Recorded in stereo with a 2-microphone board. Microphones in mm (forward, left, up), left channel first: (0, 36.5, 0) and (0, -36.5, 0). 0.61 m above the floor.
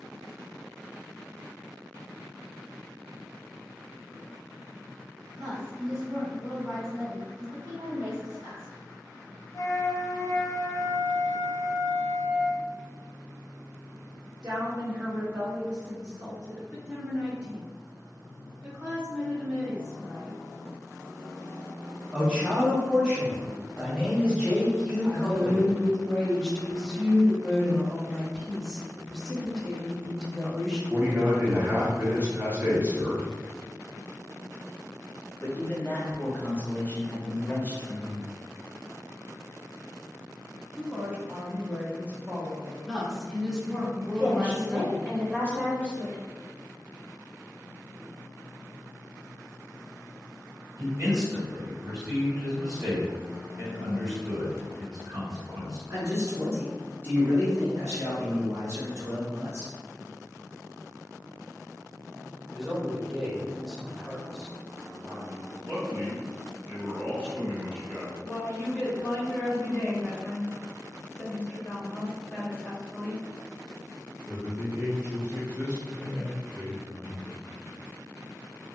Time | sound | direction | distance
5.4 | a woman speaking | 60° right (ahead or behind) | 2.0 m
9.5 | a flute | 60° left (ahead or behind) | 0.6 m
14.4 | a woman speaking | 55° right (ahead or behind) | 1.1 m
16.7 | a woman speaking | 15° right (ahead or behind) | 1.3 m
22.1 | a man speaking | 15° right (ahead or behind) | 0.8 m
25.0 | a woman speaking | 5° left (ahead or behind) | 0.8 m
30.9 | a man speaking | 25° right (ahead or behind) | 0.9 m
35.4 | a man speaking | 25° left (ahead or behind) | 0.7 m
40.8 | a woman speaking | 15° right (ahead or behind) | 0.6 m
42.8 | a woman speaking | centre (ahead or behind) | 0.6 m
44.2 | a woman speaking | 20° right (ahead or behind) | 1.3 m
50.8 | a man speaking | 60° right (ahead or behind) | 1.7 m
55.9 | a man speaking | 40° right (ahead or behind) | 1.2 m
62.5 | a man speaking | 5° left (ahead or behind) | 0.8 m
65.7 | a man speaking | 15° right (ahead or behind) | 1.7 m
68.2 | a woman speaking | 20° left (ahead or behind) | 0.9 m
74.3 | a man speaking | 20° right (ahead or behind) | 1.0 m